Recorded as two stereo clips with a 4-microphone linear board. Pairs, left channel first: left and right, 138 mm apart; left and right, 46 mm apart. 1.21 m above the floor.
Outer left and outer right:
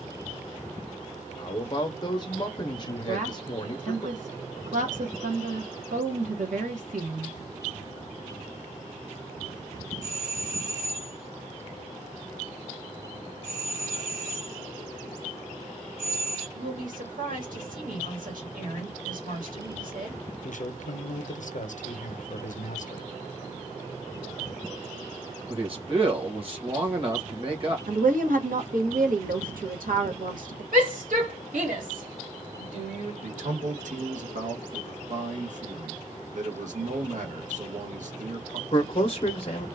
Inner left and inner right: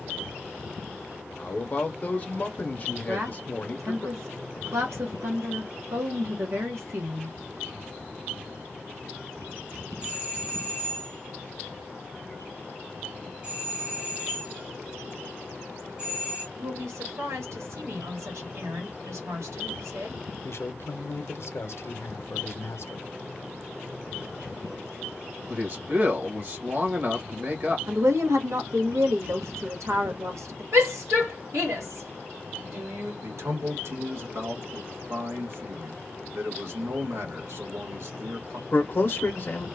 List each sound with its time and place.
1.4 s a man speaking: 30° left (ahead or behind), 0.6 m
3.1 s a woman speaking: 65° right (ahead or behind), 0.9 m
10.0 s a doorbell: 25° right (ahead or behind), 1.7 m
16.6 s a woman speaking: 80° right, 2 m
20.4 s a man speaking: 65° left (ahead or behind), 0.6 m
25.5 s a man speaking: 40° right (ahead or behind), 1.4 m
27.9 s a woman speaking: 80° right, 0.9 m
30.7 s a shout: 75° right (ahead or behind), 1.8 m
33.2 s a man speaking: 60° right (ahead or behind), 1.3 m
38.7 s a man speaking: 40° left (ahead or behind), 0.7 m